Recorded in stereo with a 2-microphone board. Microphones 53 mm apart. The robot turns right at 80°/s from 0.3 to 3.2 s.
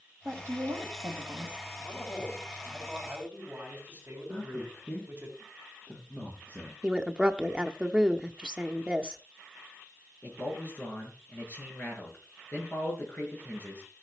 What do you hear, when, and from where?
0.2 s a woman speaking: 130° right, 2.5 m; by 1.6 s 25° right, 2.5 m
1.8 s a man speaking: 105° left, 3.5 m; by 5.3 s 145° right, 3.5 m
4.3 s a man speaking: 15° left (ahead or behind), 7.5 m
6.8 s a woman speaking: 15° right (ahead or behind), 0.7 m
10.2 s a man speaking: 35° left (ahead or behind), 6.5 m